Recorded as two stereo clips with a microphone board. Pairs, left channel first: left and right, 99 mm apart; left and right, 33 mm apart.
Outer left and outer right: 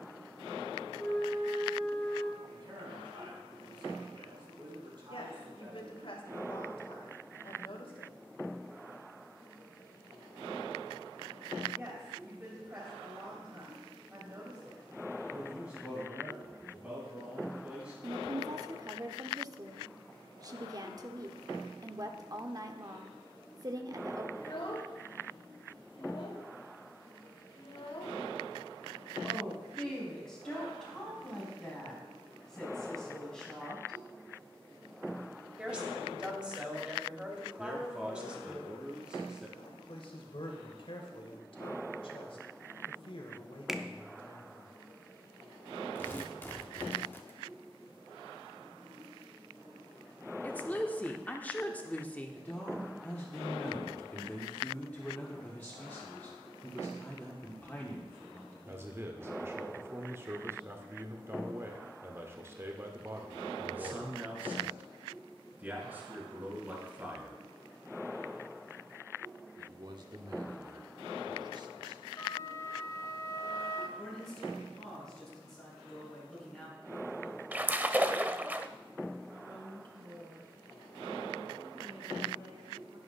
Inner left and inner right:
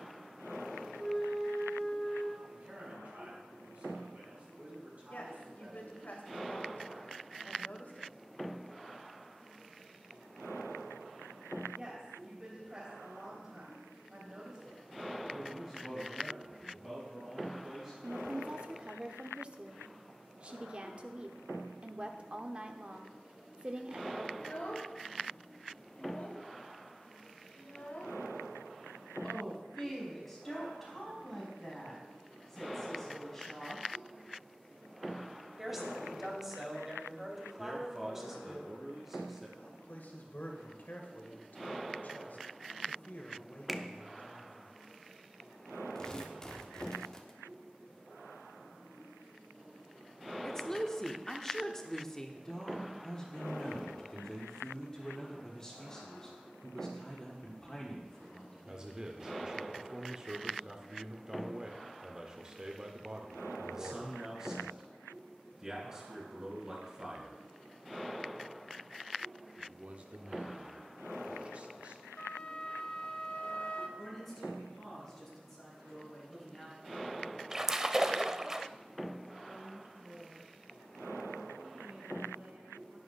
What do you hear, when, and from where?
1.0 s a flute: 10° left (ahead or behind), 1.6 m
2.4 s a man speaking: 55° right (ahead or behind), 5 m
5.1 s a woman speaking: 70° left (ahead or behind), 2.5 m
11.8 s a woman speaking: 20° right (ahead or behind), 3.5 m
15.3 s a man speaking: 15° right (ahead or behind), 3.5 m
18.0 s a woman speaking: 40° right (ahead or behind), 1.0 m
24.3 s a child speaking: 60° left (ahead or behind), 1.7 m
29.2 s a woman speaking: 5° left (ahead or behind), 4.5 m
35.6 s a woman speaking: 10° right (ahead or behind), 2.5 m
37.6 s a man speaking: 10° right (ahead or behind), 1.1 m
39.6 s a man speaking: 70° left (ahead or behind), 2 m
43.7 s a finger snap: 5° right (ahead or behind), 0.6 m
46.0 s tearing paper: 20° left (ahead or behind), 1.0 m
50.4 s a woman speaking: 15° left (ahead or behind), 0.9 m
52.3 s a man speaking: 15° left (ahead or behind), 1.4 m
58.7 s a man speaking: 25° right (ahead or behind), 1.5 m
63.7 s a man speaking: 20° right (ahead or behind), 4 m
69.6 s a man speaking: 45° right (ahead or behind), 1.1 m
72.2 s a flute: 35° left (ahead or behind), 1.0 m
74.0 s a man speaking: 5° left (ahead or behind), 5.5 m
77.5 s a splash: 20° right (ahead or behind), 0.6 m
79.3 s a woman speaking: 55° right (ahead or behind), 4 m